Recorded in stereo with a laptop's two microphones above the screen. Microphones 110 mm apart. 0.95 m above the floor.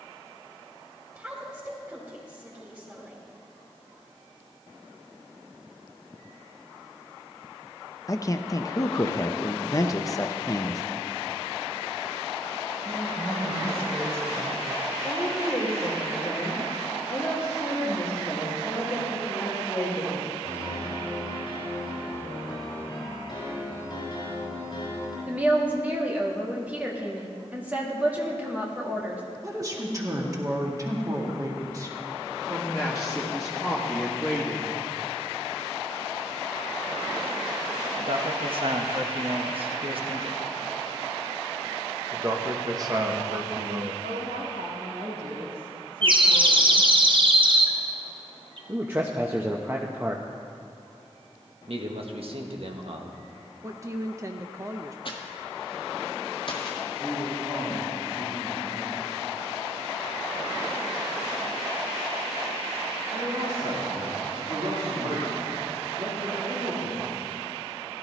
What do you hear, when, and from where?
1.1 s a woman speaking: 10° right (ahead or behind), 3 m
8.1 s a man speaking: 30° left (ahead or behind), 0.6 m
12.8 s a woman speaking: 80° right, 4.5 m
15.0 s a woman speaking: 20° left (ahead or behind), 1.9 m
20.4 s a piano: 40° left (ahead or behind), 4.5 m
25.3 s a woman speaking: 15° right (ahead or behind), 1.3 m
29.4 s a woman speaking: 30° right (ahead or behind), 2 m
32.7 s a man speaking: centre (ahead or behind), 1.5 m
38.0 s a man speaking: 55° right (ahead or behind), 1.1 m
42.1 s a man speaking: 30° right (ahead or behind), 1.0 m
44.0 s a woman speaking: 85° right, 4.5 m
46.0 s a bird: 45° right (ahead or behind), 0.8 m
48.7 s a man speaking: 20° right (ahead or behind), 0.8 m
51.7 s a man speaking: 55° right (ahead or behind), 1.2 m
53.6 s a woman speaking: 25° right (ahead or behind), 0.6 m
55.0 s footsteps: 50° left (ahead or behind), 1.3 m; by 56.8 s 45° left (ahead or behind), 1.9 m
57.0 s a man speaking: 20° right (ahead or behind), 4 m
63.1 s a man speaking: 70° right (ahead or behind), 2.5 m